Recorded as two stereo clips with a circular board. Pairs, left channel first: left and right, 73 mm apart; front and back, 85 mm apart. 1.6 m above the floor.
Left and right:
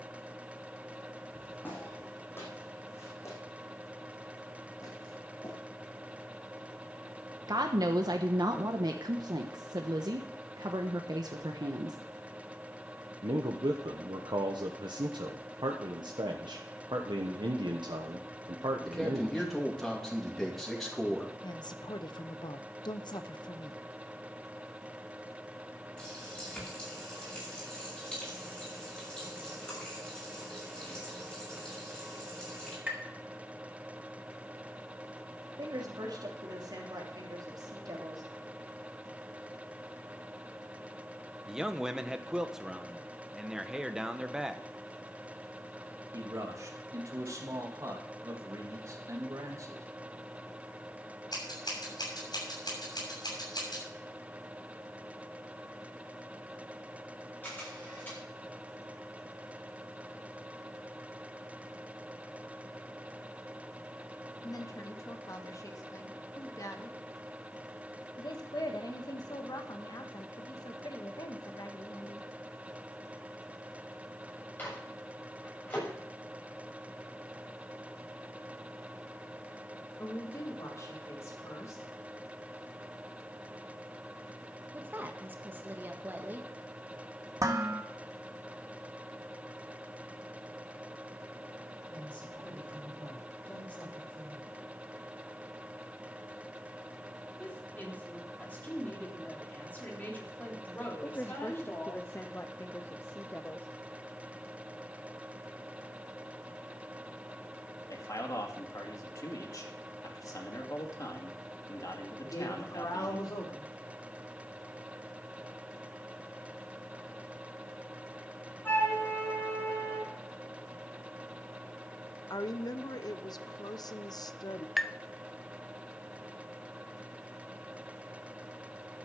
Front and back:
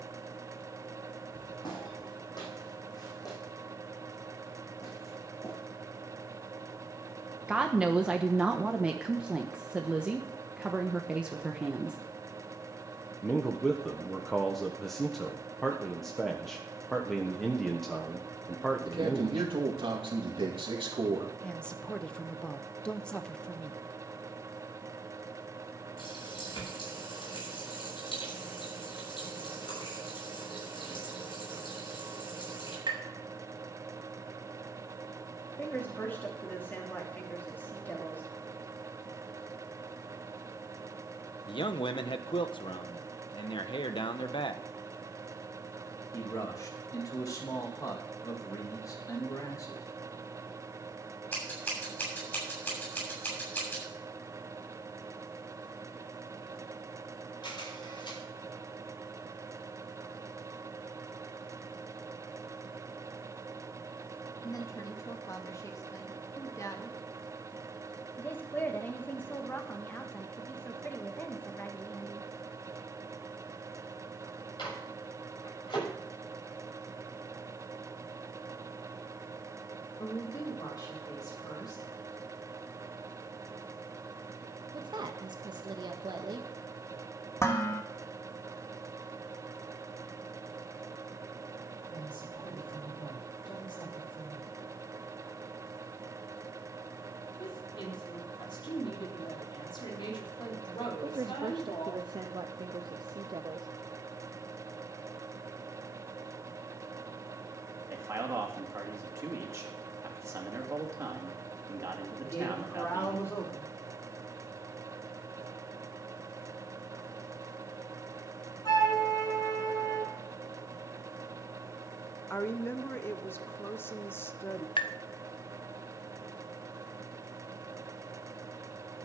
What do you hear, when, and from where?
1.3 s footsteps: 25° left, 5.5 m; by 5.6 s 60° left, 6.5 m
7.5 s a woman speaking: 105° right, 1.0 m
13.2 s a man speaking: 85° right, 1.2 m
18.9 s a man speaking: 175° left, 2.5 m
21.4 s a woman speaking: 80° left, 1.0 m
26.0 s a running tap: 15° left, 7 m
32.9 s tapping: 165° right, 3 m
35.6 s a woman speaking: 65° right, 3 m
41.5 s a man speaking: 10° right, 1.0 m
46.1 s a man speaking: 45° right, 2.5 m
51.3 s scissors: 65° left, 7 m
57.4 s a camera shutter: 25° left, 7.5 m
64.4 s a woman speaking: 50° left, 1.9 m
68.2 s a woman speaking: 65° left, 1.5 m
74.6 s a microwave: 25° left, 7.5 m
80.0 s a woman speaking: 40° left, 2.5 m
84.7 s a woman speaking: 150° right, 1.5 m
87.4 s dishes clattering: 50° right, 1.6 m
91.9 s a woman speaking: 20° left, 9.5 m
97.4 s a woman speaking: 25° left, 3.5 m
101.0 s a woman speaking: 150° left, 0.7 m
107.9 s a man speaking: 125° left, 2.5 m
112.2 s a man speaking: 55° left, 3.5 m
118.7 s a flute: 30° left, 3 m
122.3 s a woman speaking: 65° left, 0.7 m
124.8 s tapping: straight ahead, 0.6 m